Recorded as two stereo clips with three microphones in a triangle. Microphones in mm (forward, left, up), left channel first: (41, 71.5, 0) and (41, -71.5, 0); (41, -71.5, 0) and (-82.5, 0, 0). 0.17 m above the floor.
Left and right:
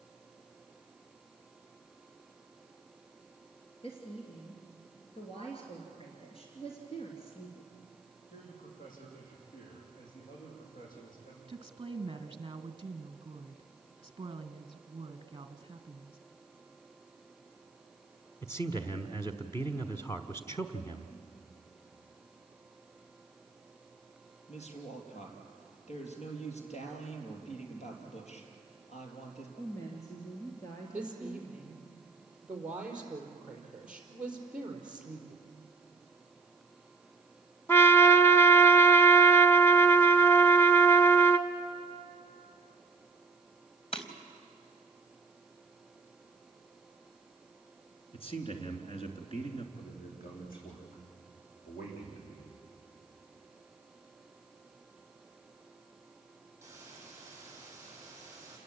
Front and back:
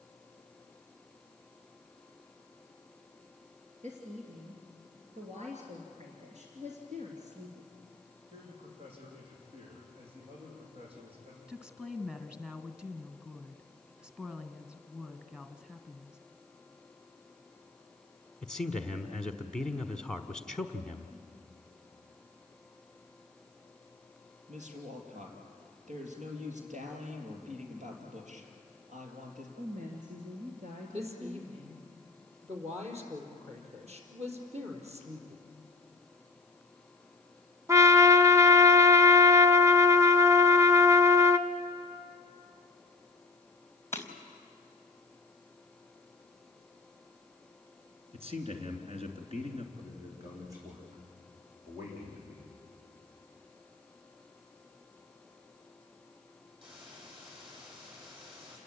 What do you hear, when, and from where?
3.8 s a woman speaking: 130° left, 3 m
8.3 s a man speaking: 105° left, 7 m
11.5 s a woman speaking: 130° right, 1.6 m
18.4 s a man speaking: 50° left, 1.2 m
24.5 s a woman speaking: 125° left, 4 m
29.6 s a woman speaking: 155° left, 2.5 m
30.9 s a woman speaking: 170° right, 4.5 m
37.7 s a trumpet: 130° left, 1.2 m
43.9 s breaking glass: 40° left, 3.5 m
48.1 s a man speaking: 125° left, 2.5 m
49.8 s a man speaking: 85° left, 8.5 m
56.6 s a hiss: 160° right, 8 m